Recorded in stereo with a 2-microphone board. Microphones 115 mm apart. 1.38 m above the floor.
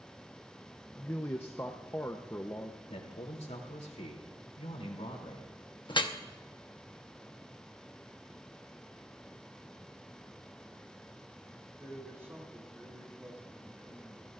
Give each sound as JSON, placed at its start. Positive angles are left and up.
{"t": 0.9, "sound": "a man speaking", "side_deg": 25, "distance_m": 0.9}
{"t": 2.9, "sound": "a man speaking", "side_deg": 85, "distance_m": 3.0}
{"t": 5.9, "sound": "dripping", "side_deg": 50, "distance_m": 1.0}
{"t": 11.8, "sound": "a man speaking", "side_deg": -20, "distance_m": 3.0}